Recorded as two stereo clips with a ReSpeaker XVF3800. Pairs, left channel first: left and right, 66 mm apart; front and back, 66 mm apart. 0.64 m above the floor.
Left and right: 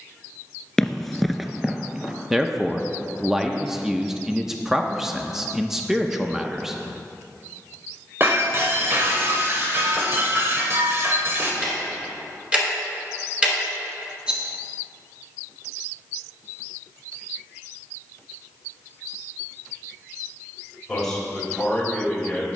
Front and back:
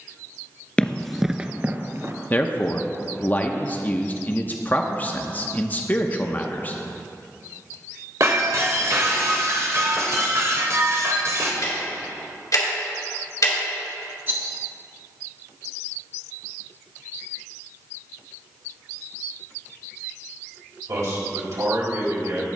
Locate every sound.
0.8 s running footsteps: 25° left, 0.6 m; by 2.1 s 165° right, 0.8 m
2.3 s a man speaking: 15° right, 0.6 m
8.2 s breaking glass: 140° right, 1.3 m
11.6 s ticking: 15° right, 2.5 m
14.3 s a rattle: 155° right, 1.4 m
20.9 s a man speaking: 170° left, 3 m